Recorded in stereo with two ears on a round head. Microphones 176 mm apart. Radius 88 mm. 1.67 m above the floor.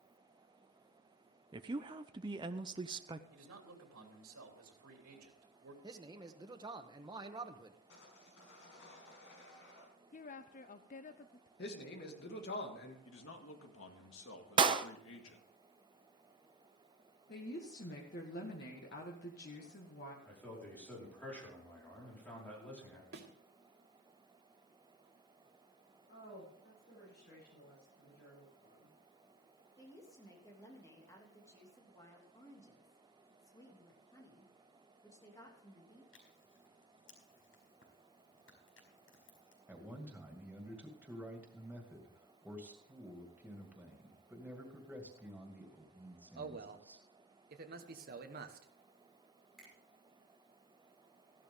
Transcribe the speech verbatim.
If you have to be endlessly spec- He does not look upon himself as a free agent. Or his name is Little Tom, and mine Robin Hood. Hereafter, I'll get up at the... His name is Little Tom, and... He does not look upon himself as a free agent. They used to make their lemonade out of the juice of what? I felt a sudden pressure on my arm and found that letting happen. Oh, that's the registration list for the journal. They used to make their lemonade out of the juice of wild oranges, sweetened with honey, which they got from the beach. At one time, he undertook to write a method or school of piano playing, but never progressed beyond the opening sentences. Oh well. If it must be so, it must.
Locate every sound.
1.5 s a woman speaking: 25° right (ahead or behind), 0.7 m
3.3 s a man speaking: 75° right (ahead or behind), 3.5 m
5.8 s a man speaking: 20° right (ahead or behind), 1.1 m
7.9 s sawing: 65° left (ahead or behind), 5 m
10.1 s a woman speaking: 40° left (ahead or behind), 0.5 m
11.6 s a man speaking: 55° left (ahead or behind), 2 m
13.1 s a man speaking: 75° left (ahead or behind), 2 m
14.6 s a clap: 25° right (ahead or behind), 0.7 m
17.3 s a woman speaking: 55° left (ahead or behind), 1.9 m
20.2 s a man speaking: 5° left (ahead or behind), 5 m
23.1 s a thud: 55° right (ahead or behind), 2 m
26.1 s a woman speaking: 60° left (ahead or behind), 8 m
29.8 s a woman speaking: 15° left (ahead or behind), 3 m
36.1 s tearing paper: 75° left (ahead or behind), 5.5 m
39.7 s a man speaking: 5° right (ahead or behind), 2.5 m
46.4 s a man speaking: 50° right (ahead or behind), 1.5 m
49.6 s a finger snap: centre (ahead or behind), 5.5 m